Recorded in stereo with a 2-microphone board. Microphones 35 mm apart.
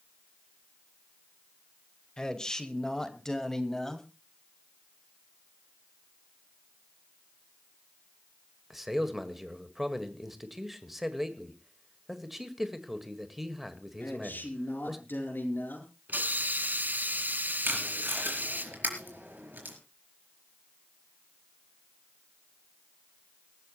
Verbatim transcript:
Had she not done enough? A sales manager of a prominent institution said lately that the chief difficulty that he had with his had men she not was done enough?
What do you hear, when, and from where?
2.2 s a man speaking: 20° left (ahead or behind), 1.5 m; by 4.1 s 10° left (ahead or behind), 2 m
8.7 s a man speaking: 5° right (ahead or behind), 1.5 m
14.0 s a man speaking: 80° left, 5 m
16.1 s a hiss: 65° right (ahead or behind), 1.4 m
17.6 s tape being pulled: 80° right, 4.5 m